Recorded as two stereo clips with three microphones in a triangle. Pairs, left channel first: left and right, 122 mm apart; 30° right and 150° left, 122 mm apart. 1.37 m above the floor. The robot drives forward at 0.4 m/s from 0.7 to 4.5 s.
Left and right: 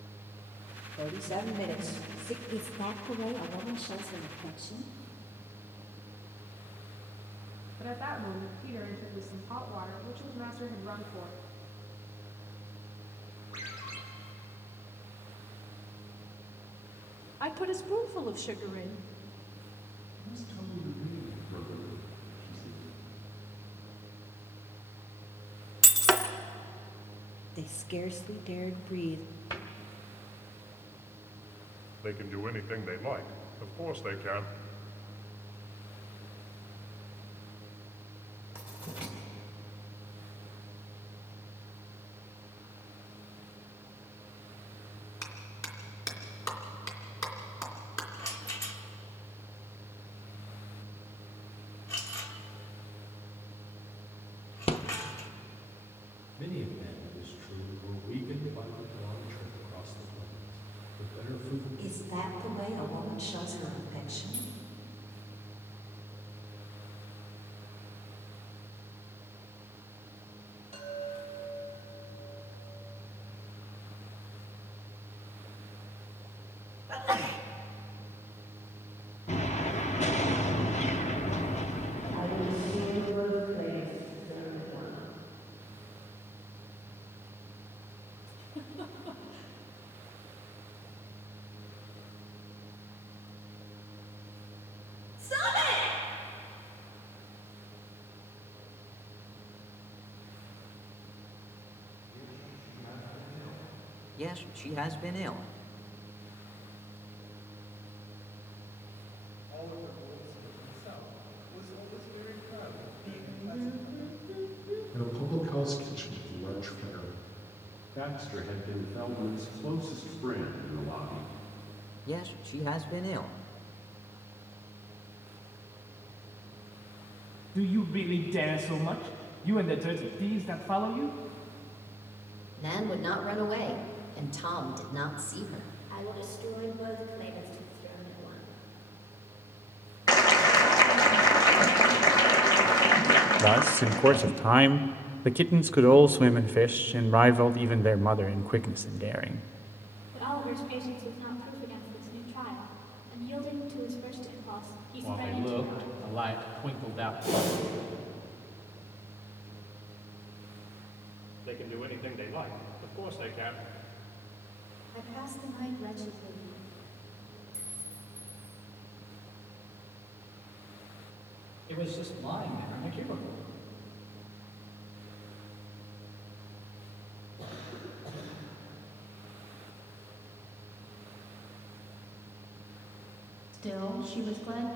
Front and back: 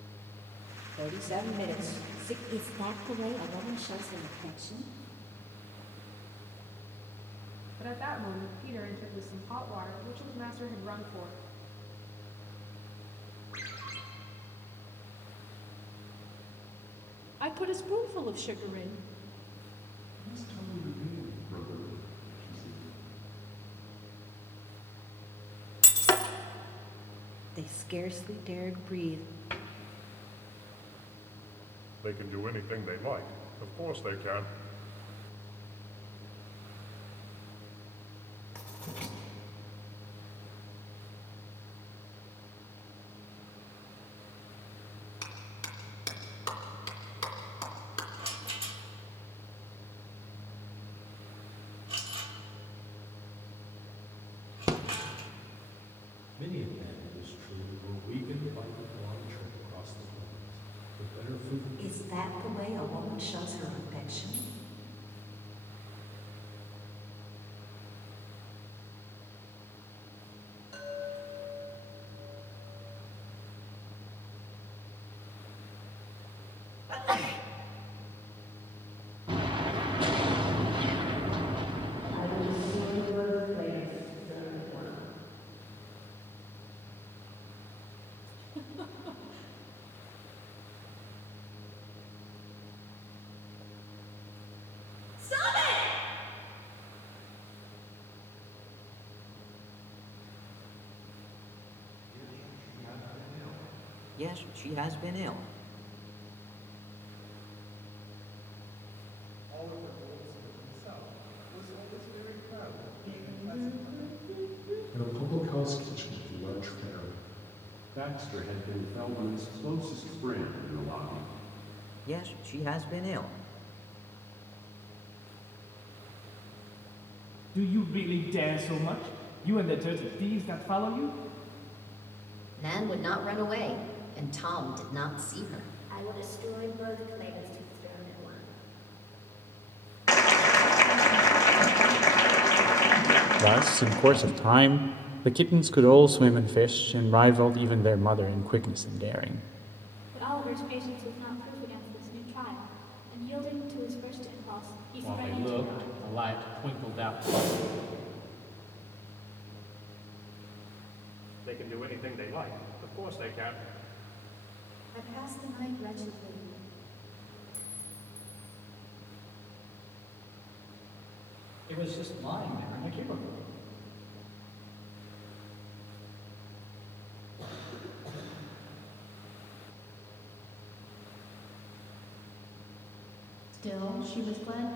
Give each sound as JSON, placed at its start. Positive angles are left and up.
{"t": 1.0, "sound": "a woman speaking", "azimuth_deg": 140, "distance_m": 3.5}
{"t": 2.5, "sound": "a woman speaking", "azimuth_deg": 105, "distance_m": 1.0}
{"t": 7.8, "sound": "a woman speaking", "azimuth_deg": -155, "distance_m": 1.3}
{"t": 13.5, "sound": "a ringtone", "azimuth_deg": 85, "distance_m": 3.5}
{"t": 17.4, "sound": "a woman speaking", "azimuth_deg": 155, "distance_m": 1.4}
{"t": 20.2, "sound": "a man speaking", "azimuth_deg": 50, "distance_m": 3.5}
{"t": 25.8, "sound": "breaking glass", "azimuth_deg": 0, "distance_m": 1.0}
{"t": 27.6, "sound": "a woman speaking", "azimuth_deg": 70, "distance_m": 1.0}
{"t": 29.5, "sound": "a cupboard door", "azimuth_deg": 40, "distance_m": 1.7}
{"t": 32.0, "sound": "a man speaking", "azimuth_deg": -170, "distance_m": 1.1}
{"t": 38.5, "sound": "writing", "azimuth_deg": 50, "distance_m": 3.5}
{"t": 45.2, "sound": "a clap", "azimuth_deg": 25, "distance_m": 3.0}
{"t": 48.2, "sound": "a rattle", "azimuth_deg": 145, "distance_m": 1.3}
{"t": 54.7, "sound": "a rattle", "azimuth_deg": 100, "distance_m": 0.8}
{"t": 56.4, "sound": "a man speaking", "azimuth_deg": 170, "distance_m": 3.0}
{"t": 61.8, "sound": "a woman speaking", "azimuth_deg": 75, "distance_m": 9.5}
{"t": 64.3, "sound": "keys jangling", "azimuth_deg": 70, "distance_m": 7.5}
{"t": 70.7, "sound": "a chime", "azimuth_deg": 95, "distance_m": 6.0}
{"t": 76.9, "sound": "a sneeze", "azimuth_deg": -155, "distance_m": 1.9}
{"t": 79.3, "sound": "an explosion", "azimuth_deg": 105, "distance_m": 0.9}
{"t": 82.1, "sound": "a woman speaking", "azimuth_deg": 70, "distance_m": 8.5}
{"t": 88.3, "sound": "a giggle", "azimuth_deg": 110, "distance_m": 5.5}
{"t": 95.2, "sound": "a shout", "azimuth_deg": 150, "distance_m": 6.0}
{"t": 102.1, "sound": "a man speaking", "azimuth_deg": 75, "distance_m": 8.0}
{"t": 104.2, "sound": "a man speaking", "azimuth_deg": 175, "distance_m": 1.0}
{"t": 109.5, "sound": "a woman speaking", "azimuth_deg": 105, "distance_m": 7.0}
{"t": 113.0, "sound": "singing", "azimuth_deg": 180, "distance_m": 1.7}
{"t": 114.9, "sound": "a man speaking", "azimuth_deg": 35, "distance_m": 7.5}
{"t": 118.0, "sound": "a man speaking", "azimuth_deg": 150, "distance_m": 2.5}
{"t": 122.1, "sound": "a man speaking", "azimuth_deg": 35, "distance_m": 0.6}
{"t": 127.5, "sound": "a man speaking", "azimuth_deg": 25, "distance_m": 1.2}
{"t": 132.6, "sound": "a woman speaking", "azimuth_deg": 50, "distance_m": 2.0}
{"t": 135.9, "sound": "a woman speaking", "azimuth_deg": 90, "distance_m": 5.5}
{"t": 140.1, "sound": "a clap", "azimuth_deg": 30, "distance_m": 1.1}
{"t": 143.4, "sound": "a man speaking", "azimuth_deg": -160, "distance_m": 0.5}
{"t": 150.1, "sound": "a woman speaking", "azimuth_deg": 130, "distance_m": 4.5}
{"t": 155.0, "sound": "a man speaking", "azimuth_deg": -175, "distance_m": 3.0}
{"t": 157.2, "sound": "a whoosh", "azimuth_deg": 110, "distance_m": 5.0}
{"t": 161.4, "sound": "a man speaking", "azimuth_deg": 85, "distance_m": 3.0}
{"t": 164.9, "sound": "a woman speaking", "azimuth_deg": 150, "distance_m": 6.5}
{"t": 167.5, "sound": "a clink", "azimuth_deg": 110, "distance_m": 6.5}
{"t": 171.7, "sound": "a man speaking", "azimuth_deg": 125, "distance_m": 6.0}
{"t": 177.4, "sound": "a cough", "azimuth_deg": 130, "distance_m": 8.0}
{"t": 183.5, "sound": "a woman speaking", "azimuth_deg": 40, "distance_m": 3.0}